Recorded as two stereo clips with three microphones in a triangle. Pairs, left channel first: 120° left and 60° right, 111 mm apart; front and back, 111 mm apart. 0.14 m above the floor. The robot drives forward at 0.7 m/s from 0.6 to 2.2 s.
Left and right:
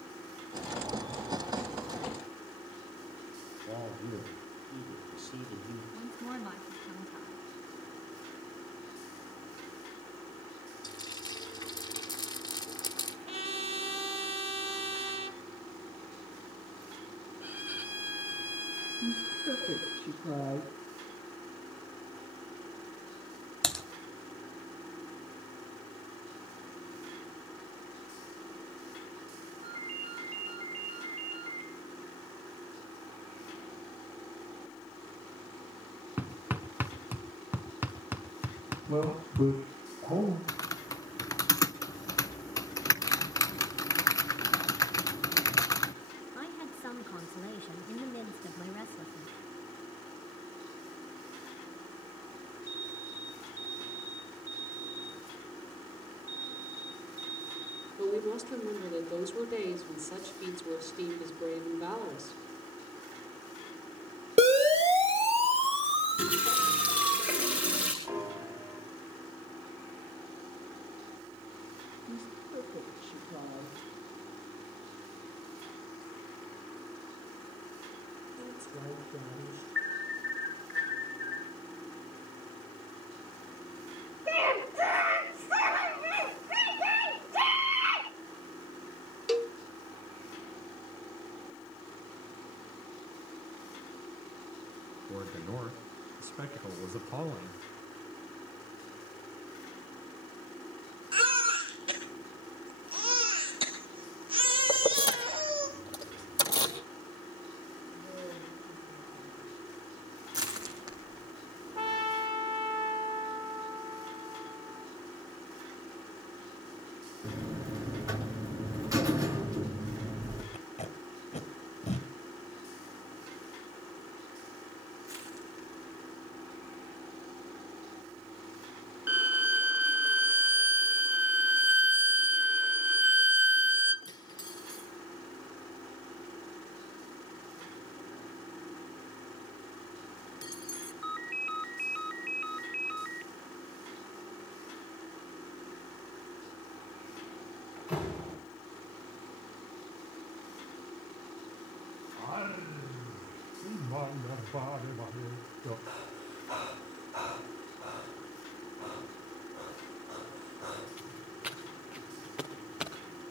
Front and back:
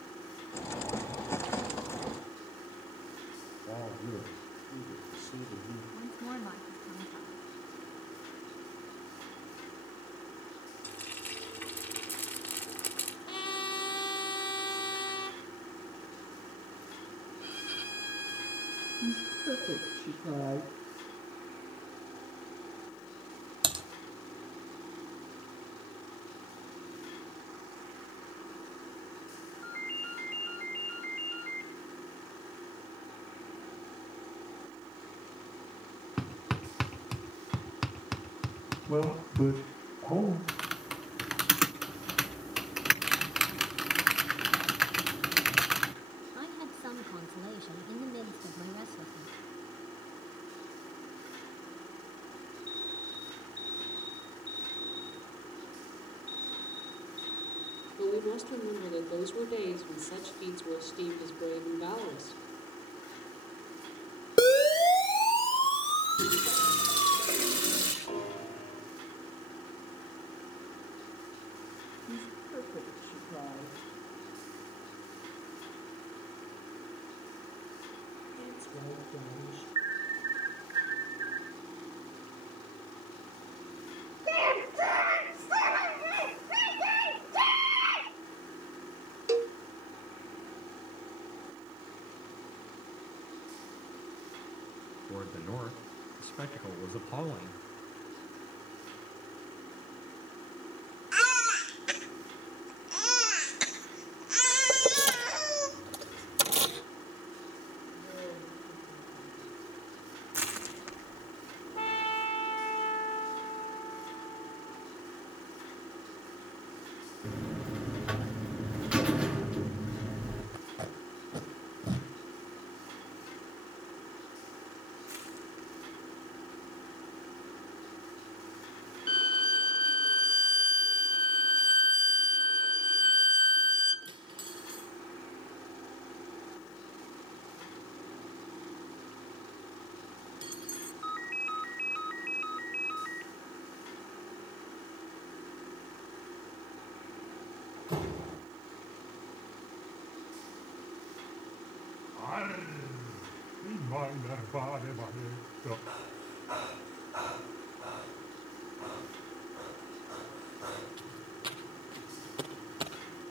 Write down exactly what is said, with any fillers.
All good. Once more life has come about. He's perfect, she cried. Well, push home. I had some consolation in the midst of my restlessness. But we must remember that those were days when such feats were esteemed as brave and valorous. Toward the north, the spectacle was appalling.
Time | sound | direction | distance
3.7 | a man speaking | 55° right | 3.5 m
5.9 | a woman speaking | 30° left | 1.9 m
10.8 | frying | 70° left | 1.2 m
13.3 | a trumpet | 45° right | 1.6 m
17.4 | a violin | 120° right | 1.0 m
19.0 | a woman speaking | 125° right | 2.5 m
23.6 | typing on a keyboard | 160° right | 1.0 m
29.6 | a ringtone | 75° right | 7.5 m
36.2 | hammering | 95° right | 1.2 m
38.9 | a man speaking | 85° right | 4 m
40.5 | typing on a keyboard | 95° left | 0.6 m
46.4 | a woman speaking | straight behind | 1.3 m
52.7 | an alarm | 135° right | 7 m
58.0 | a woman speaking | straight ahead | 4 m
64.4 | a siren | 50° right | 4 m
66.2 | a running tap | 140° right | 5 m
68.0 | a piano | straight ahead | 9 m
72.1 | a woman speaking | 70° right | 3.5 m
78.4 | a woman speaking | 5° left | 8 m
79.8 | an alarm | straight behind | 2.5 m
84.3 | a scream | 130° right | 6 m
89.3 | a cowbell | 145° right | 0.6 m
95.1 | a man speaking | 45° right | 1.4 m
101.1 | a baby crying | 95° right | 2 m
104.7 | keys jangling | 170° left | 2.5 m
107.9 | a woman speaking | 60° right | 6.5 m
110.3 | crushing | 110° right | 3.5 m
111.8 | a trumpet | 20° right | 9.5 m
117.2 | a buzzer | 105° right | 2.5 m
120.5 | tape being pulled | 130° left | 1.7 m
125.1 | crushing | 120° right | 6.5 m
129.1 | a violin | 10° left | 0.5 m
134.1 | cutlery clinking | 155° left | 1.0 m
141.0 | a ringtone | 50° left | 0.8 m
147.8 | a door slam | 140° right | 7 m
152.2 | singing | 100° right | 1.5 m
155.9 | breathing | 120° right | 8.5 m
161.0 | footsteps | 135° right | 2.5 m